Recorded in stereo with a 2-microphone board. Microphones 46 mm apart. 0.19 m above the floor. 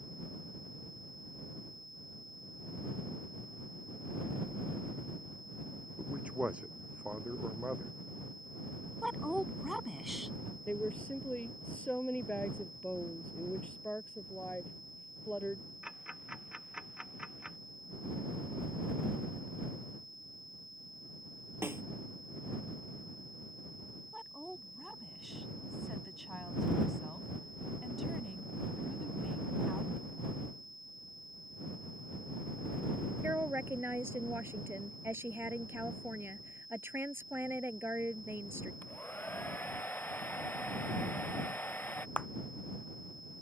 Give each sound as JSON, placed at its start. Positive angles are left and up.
{"t": 6.0, "sound": "a man speaking", "side_deg": -25}
{"t": 9.0, "sound": "a woman speaking", "side_deg": -5}
{"t": 10.7, "sound": "a woman speaking", "side_deg": 30}
{"t": 15.8, "sound": "ticking", "side_deg": -15}
{"t": 21.6, "sound": "a snare drum", "side_deg": -55}
{"t": 24.1, "sound": "a woman speaking", "side_deg": 0}
{"t": 33.2, "sound": "a woman speaking", "side_deg": -55}
{"t": 38.8, "sound": "a hair dryer", "side_deg": 40}
{"t": 42.2, "sound": "a clap", "side_deg": 25}